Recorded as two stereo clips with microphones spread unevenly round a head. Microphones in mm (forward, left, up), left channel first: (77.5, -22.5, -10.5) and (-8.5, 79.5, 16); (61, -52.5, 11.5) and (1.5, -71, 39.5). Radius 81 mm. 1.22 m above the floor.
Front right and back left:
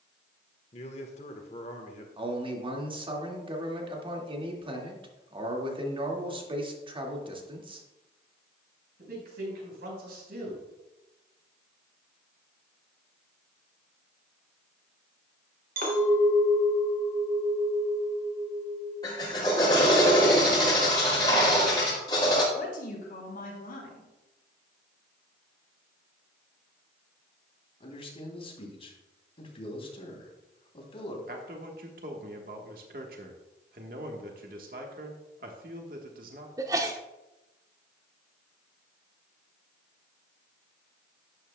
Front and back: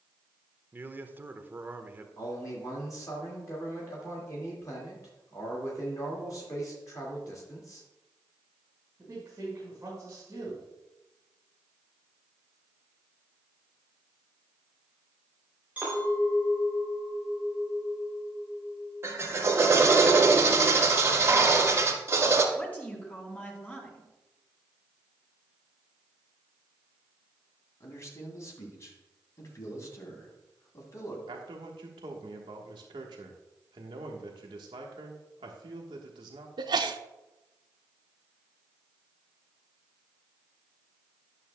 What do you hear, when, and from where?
0.7 s a man speaking: 95° right, 1.3 m
2.2 s a man speaking: 80° left, 2 m
9.0 s a man speaking: 125° left, 4.5 m
15.8 s a clink: 115° left, 3 m
19.0 s a drill: 120° right, 1.9 m
22.6 s a woman speaking: 45° right, 4 m
27.8 s a man speaking: 5° right, 3 m
31.3 s a man speaking: 175° left, 1.3 m
36.6 s a sneeze: 155° right, 0.9 m